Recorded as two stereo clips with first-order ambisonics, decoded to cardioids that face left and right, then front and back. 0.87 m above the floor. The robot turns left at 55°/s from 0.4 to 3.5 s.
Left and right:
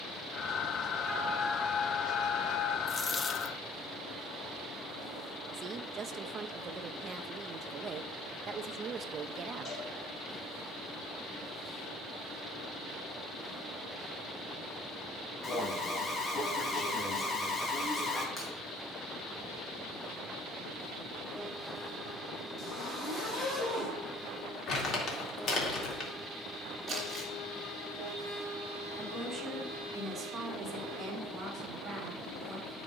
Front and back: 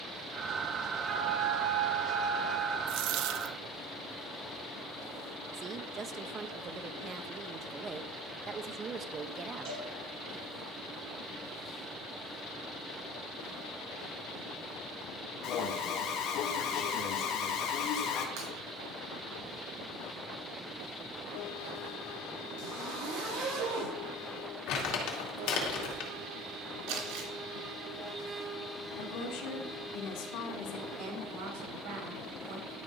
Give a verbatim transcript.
See, just in front of the little path leading to the lake, that was his nearest way to get out.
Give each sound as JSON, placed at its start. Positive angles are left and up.
{"t": 1.1, "sound": "a flute", "azimuth_deg": -150, "distance_m": 1.7}
{"t": 2.9, "sound": "a dropped coin", "azimuth_deg": 180, "distance_m": 0.5}
{"t": 5.5, "sound": "a woman speaking", "azimuth_deg": -135, "distance_m": 0.6}
{"t": 9.7, "sound": "a cowbell", "azimuth_deg": 170, "distance_m": 6.0}
{"t": 15.4, "sound": "an alarm", "azimuth_deg": 15, "distance_m": 1.3}
{"t": 18.4, "sound": "breaking glass", "azimuth_deg": 165, "distance_m": 4.5}
{"t": 22.6, "sound": "a zipper", "azimuth_deg": 180, "distance_m": 5.5}
{"t": 24.7, "sound": "crumpling", "azimuth_deg": 30, "distance_m": 2.5}
{"t": 26.9, "sound": "crumpling", "azimuth_deg": -170, "distance_m": 3.0}
{"t": 29.0, "sound": "a woman speaking", "azimuth_deg": -10, "distance_m": 2.0}
{"t": 31.0, "sound": "a woman speaking", "azimuth_deg": -165, "distance_m": 3.5}